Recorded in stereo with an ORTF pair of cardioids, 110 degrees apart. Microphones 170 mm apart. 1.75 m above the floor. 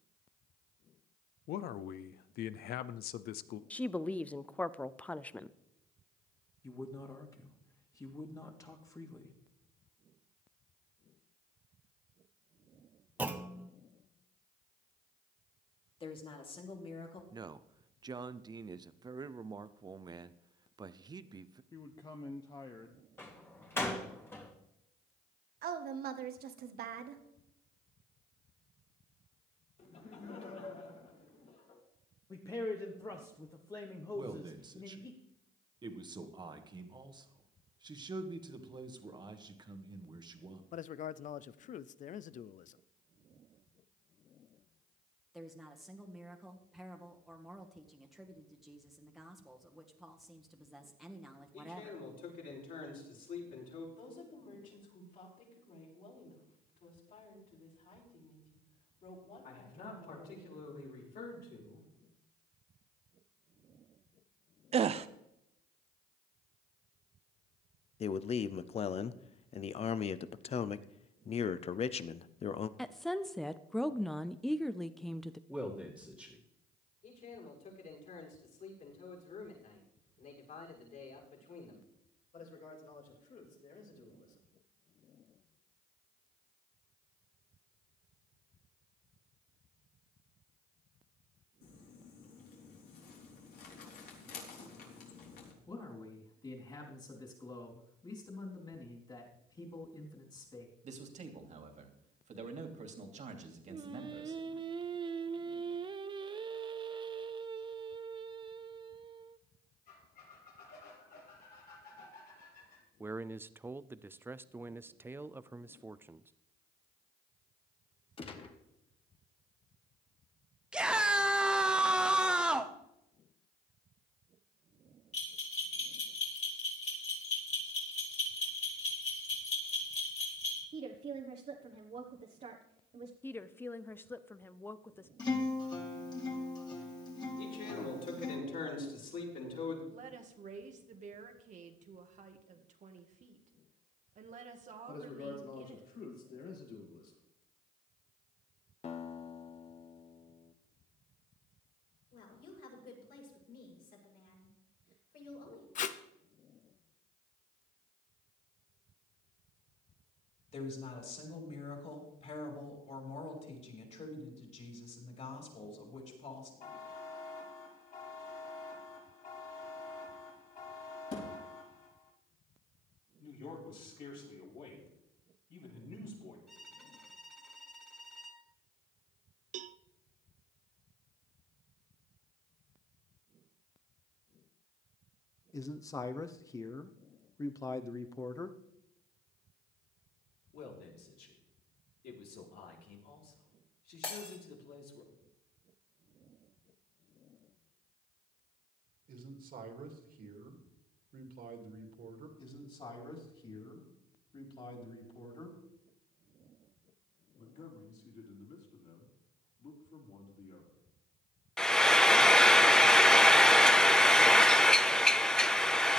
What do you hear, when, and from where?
1.5 s a man speaking: 65° left, 0.7 m
3.7 s a woman speaking: 10° left, 0.6 m
6.6 s a man speaking: 20° left, 2.5 m
13.2 s a clunk: 10° right, 1.1 m
16.0 s a woman speaking: 35° left, 3 m
17.3 s a man speaking: 25° right, 0.7 m
21.7 s a man speaking: 25° left, 1.0 m
23.2 s a door slam: 15° left, 2.5 m
25.6 s a woman speaking: 65° right, 1.6 m
29.8 s laughter: 40° left, 3 m
32.3 s a man speaking: 20° left, 1.3 m
34.1 s a man speaking: 25° right, 1.8 m
40.7 s a man speaking: 50° left, 0.6 m
45.3 s a woman speaking: straight ahead, 1.9 m
51.5 s a man speaking: 55° left, 7.5 m
54.0 s a woman speaking: 50° left, 7 m
59.4 s a man speaking: 55° left, 6 m
64.7 s a gasp: 40° right, 0.7 m
68.0 s a man speaking: 40° left, 0.7 m
72.8 s a woman speaking: straight ahead, 0.5 m
75.5 s a man speaking: 5° left, 2.5 m
77.0 s a man speaking: 50° left, 7 m
82.3 s a man speaking: 50° left, 5 m
91.6 s crumpling: 65° left, 4 m
95.7 s a man speaking: 25° left, 4 m
100.8 s a man speaking: 45° right, 2.5 m
103.7 s singing: 30° right, 0.7 m
109.9 s a squeak: 70° left, 6.5 m
113.0 s a man speaking: 10° right, 0.5 m
118.2 s a gunshot: 35° left, 1.6 m
120.7 s a scream: 5° right, 1.4 m
125.1 s a bell: 45° left, 4.5 m
130.7 s a woman speaking: 40° right, 1.6 m
133.2 s a woman speaking: 15° left, 0.8 m
135.2 s a guitar: 25° left, 3 m
137.4 s a man speaking: 55° left, 7 m
139.9 s a woman speaking: 50° right, 1.7 m
144.9 s a man speaking: 65° left, 7 m
148.8 s a guitar: 40° left, 1.0 m
152.1 s a woman speaking: 60° left, 7.5 m
155.8 s tape being pulled: 50° left, 0.9 m
160.5 s a woman speaking: 45° left, 6 m
166.6 s a buzzer: 55° left, 5 m
171.1 s a thud: 45° left, 5 m
173.2 s a man speaking: 60° left, 7 m
176.5 s a violin: straight ahead, 3 m
179.5 s a cowbell: 50° right, 0.5 m
185.5 s a man speaking: 20° left, 1.0 m
190.5 s a man speaking: 70° left, 4 m
194.0 s breaking glass: 35° left, 3.5 m
199.1 s a man speaking: 60° right, 2.5 m
202.4 s a man speaking: 30° left, 4.5 m
207.3 s a man speaking: 45° left, 5 m
211.6 s frying: 5° left, 0.5 m